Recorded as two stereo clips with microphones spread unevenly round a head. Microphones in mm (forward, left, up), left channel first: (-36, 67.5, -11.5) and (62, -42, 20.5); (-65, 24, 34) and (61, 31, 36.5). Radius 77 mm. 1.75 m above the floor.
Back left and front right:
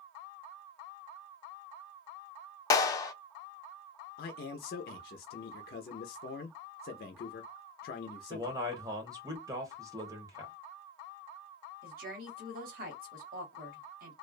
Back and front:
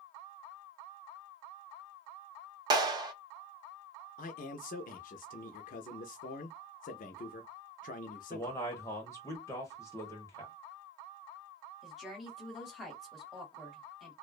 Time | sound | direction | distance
2.7 | a clap | 60° left | 0.6 m
4.2 | a man speaking | 165° left | 0.5 m
8.3 | a man speaking | 105° right | 1.0 m
11.8 | a woman speaking | 85° right | 1.2 m